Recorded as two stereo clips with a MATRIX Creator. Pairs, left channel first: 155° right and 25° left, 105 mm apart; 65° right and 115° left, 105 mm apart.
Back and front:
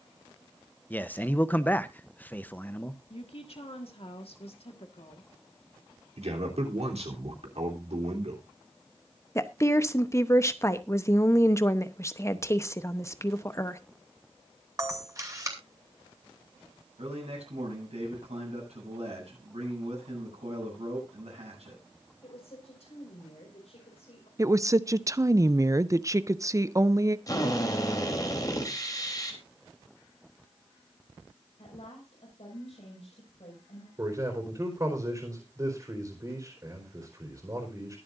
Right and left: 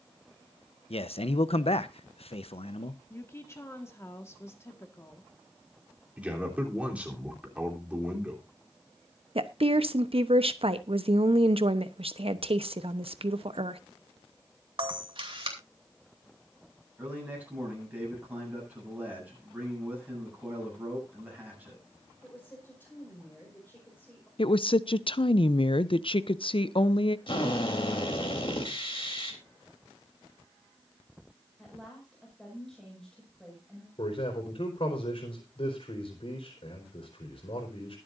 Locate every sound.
0.9 s a man speaking: 85° right, 0.8 m
3.1 s a woman speaking: 130° right, 1.7 m
6.2 s a man speaking: 35° left, 3.5 m
9.3 s a woman speaking: 140° left, 0.9 m
14.8 s a camera shutter: 80° left, 3 m
17.0 s a man speaking: 35° left, 9.5 m
22.2 s a woman speaking: 140° right, 5 m
24.4 s a woman speaking: 35° right, 0.6 m
27.3 s a drill: 100° right, 3.5 m
31.6 s a woman speaking: 150° right, 5.5 m
34.0 s a man speaking: 35° right, 4 m